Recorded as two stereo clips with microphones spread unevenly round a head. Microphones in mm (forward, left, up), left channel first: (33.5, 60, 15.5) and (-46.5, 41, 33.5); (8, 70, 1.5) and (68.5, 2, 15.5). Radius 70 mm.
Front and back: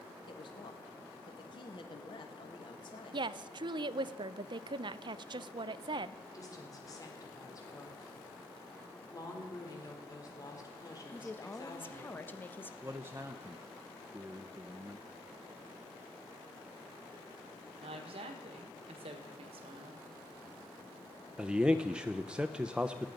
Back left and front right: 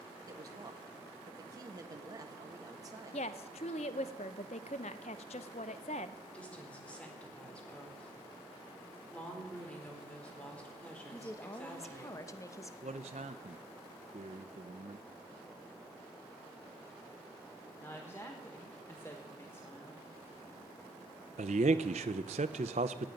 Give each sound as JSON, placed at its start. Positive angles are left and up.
{"t": 0.3, "sound": "a woman speaking", "azimuth_deg": 5, "distance_m": 2.0}
{"t": 3.1, "sound": "a woman speaking", "azimuth_deg": 165, "distance_m": 0.5}
{"t": 6.3, "sound": "a woman speaking", "azimuth_deg": 55, "distance_m": 4.0}
{"t": 11.1, "sound": "a woman speaking", "azimuth_deg": 80, "distance_m": 1.2}
{"t": 12.8, "sound": "a man speaking", "azimuth_deg": -95, "distance_m": 0.5}
{"t": 17.8, "sound": "a woman speaking", "azimuth_deg": -160, "distance_m": 1.7}
{"t": 21.4, "sound": "a man speaking", "azimuth_deg": -85, "distance_m": 0.5}